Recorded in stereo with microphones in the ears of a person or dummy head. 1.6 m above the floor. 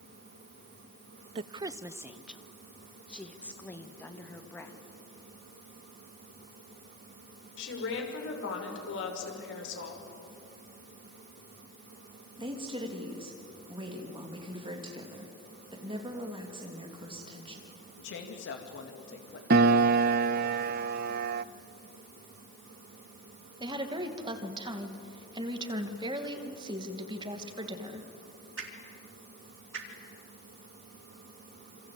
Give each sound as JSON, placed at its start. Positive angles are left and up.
{"t": 1.4, "sound": "a woman speaking", "side_deg": -35, "distance_m": 0.5}
{"t": 7.6, "sound": "a woman speaking", "side_deg": 80, "distance_m": 5.0}
{"t": 12.4, "sound": "a woman speaking", "side_deg": -25, "distance_m": 3.0}
{"t": 18.0, "sound": "a man speaking", "side_deg": 70, "distance_m": 2.5}
{"t": 19.5, "sound": "a piano", "side_deg": -60, "distance_m": 0.6}
{"t": 23.6, "sound": "a woman speaking", "side_deg": -30, "distance_m": 2.0}
{"t": 28.6, "sound": "a whoosh", "side_deg": -85, "distance_m": 2.5}